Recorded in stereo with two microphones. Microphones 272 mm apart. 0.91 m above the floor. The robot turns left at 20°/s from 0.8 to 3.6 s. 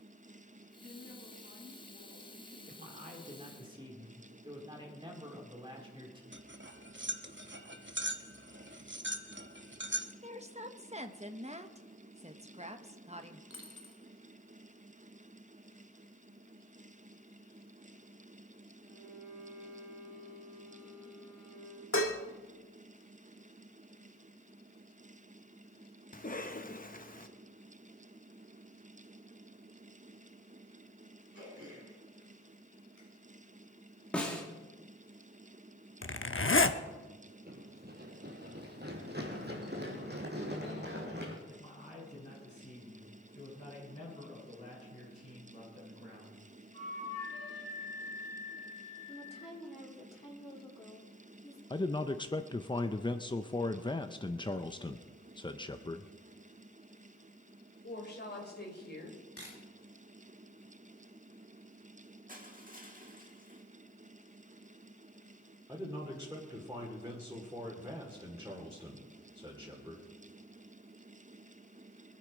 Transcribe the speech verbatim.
If my eyes did not deceive me, there was not a member of the Lashmere team. There's some sense in that, said Scraps, nodding. I did not expect to find events so far advanced in Charleston, said Shepard. Or shall I stay here? I did not expect to find events so far advanced in Charleston, said Shepard.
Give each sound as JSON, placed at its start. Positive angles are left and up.
{"t": 0.8, "sound": "a woman speaking", "azimuth_deg": -120, "distance_m": 7.5}
{"t": 2.7, "sound": "a man speaking", "side_deg": -40, "distance_m": 2.5}
{"t": 6.3, "sound": "cutlery clinking", "side_deg": -45, "distance_m": 0.8}
{"t": 10.2, "sound": "a woman speaking", "side_deg": -25, "distance_m": 0.9}
{"t": 13.5, "sound": "a dropped coin", "side_deg": 55, "distance_m": 2.0}
{"t": 18.8, "sound": "a violin", "side_deg": -10, "distance_m": 4.0}
{"t": 21.9, "sound": "dishes clattering", "side_deg": 55, "distance_m": 1.3}
{"t": 26.1, "sound": "a cough", "side_deg": 35, "distance_m": 1.0}
{"t": 31.3, "sound": "throat clearing", "side_deg": 50, "distance_m": 7.5}
{"t": 34.1, "sound": "a snare drum", "side_deg": 5, "distance_m": 2.5}
{"t": 36.0, "sound": "a zipper", "side_deg": 50, "distance_m": 0.8}
{"t": 37.5, "sound": "running footsteps", "side_deg": -40, "distance_m": 1.6}
{"t": 41.5, "sound": "a man speaking", "side_deg": 30, "distance_m": 9.0}
{"t": 46.7, "sound": "a flute", "side_deg": 25, "distance_m": 9.0}
{"t": 49.1, "sound": "a woman speaking", "side_deg": 25, "distance_m": 3.0}
{"t": 51.7, "sound": "a man speaking", "side_deg": 20, "distance_m": 0.5}
{"t": 57.8, "sound": "a woman speaking", "side_deg": 40, "distance_m": 3.5}
{"t": 59.4, "sound": "a camera shutter", "side_deg": 60, "distance_m": 5.0}
{"t": 62.3, "sound": "crushing", "side_deg": -30, "distance_m": 1.7}
{"t": 65.7, "sound": "a man speaking", "side_deg": -10, "distance_m": 2.0}